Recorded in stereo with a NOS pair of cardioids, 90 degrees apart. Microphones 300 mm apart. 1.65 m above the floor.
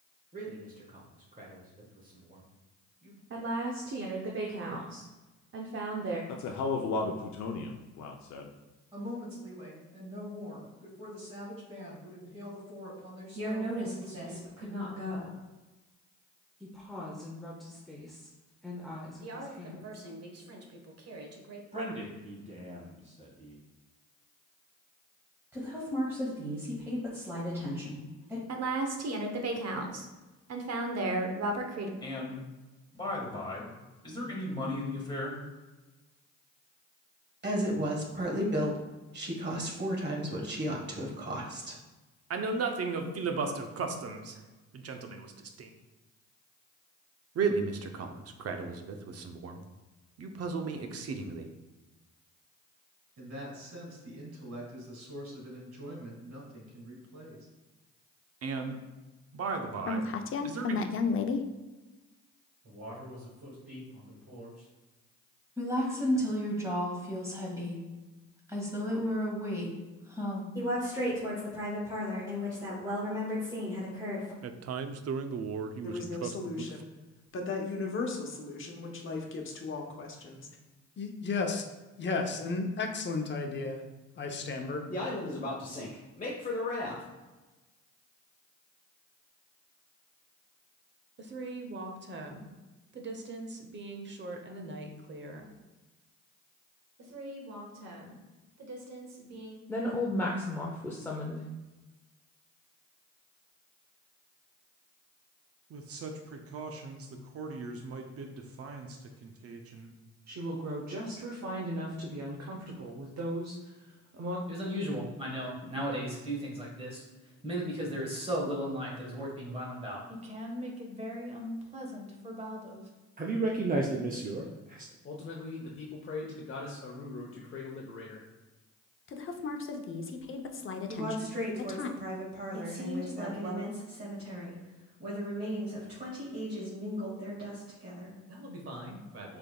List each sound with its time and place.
0.3 s a man speaking: 30° right, 1.4 m
3.3 s a woman speaking: 40° right, 0.7 m
6.3 s a man speaking: 70° left, 0.5 m
8.9 s a woman speaking: 20° right, 2.5 m
13.3 s a woman speaking: 65° right, 2 m
16.6 s a woman speaking: straight ahead, 0.8 m
19.2 s a woman speaking: 55° right, 1.3 m
21.7 s a man speaking: 20° right, 1.8 m
25.5 s a woman speaking: 10° right, 1.7 m
28.5 s a woman speaking: 55° right, 1.0 m
32.0 s a man speaking: 15° left, 2 m
37.4 s a woman speaking: 35° right, 1.4 m
42.3 s a man speaking: 55° right, 0.7 m
47.4 s a man speaking: 55° right, 0.7 m
53.2 s a man speaking: 60° right, 2 m
58.4 s a man speaking: 55° right, 0.8 m
59.9 s a woman speaking: 45° left, 0.6 m
62.6 s a man speaking: 60° right, 2 m
65.6 s a woman speaking: 10° right, 1.9 m
70.5 s a woman speaking: 10° right, 1.8 m
74.4 s a man speaking: 55° right, 0.5 m
75.8 s a woman speaking: 45° left, 1.0 m
81.0 s a man speaking: 40° left, 0.8 m
84.9 s a man speaking: 30° left, 1.0 m
91.2 s a woman speaking: 40° right, 0.9 m
97.0 s a woman speaking: 65° right, 1.5 m
99.7 s a woman speaking: 5° left, 0.6 m
105.7 s a man speaking: 55° right, 0.6 m
110.3 s a woman speaking: 60° right, 0.9 m
114.5 s a man speaking: 20° right, 1.3 m
120.1 s a woman speaking: 20° right, 1.3 m
123.2 s a man speaking: 30° right, 0.6 m
125.0 s a man speaking: 45° left, 0.7 m
129.1 s a woman speaking: 45° left, 0.7 m
130.9 s a woman speaking: 35° right, 1.8 m
132.5 s a woman speaking: 30° right, 2 m
138.3 s a man speaking: 50° right, 1.4 m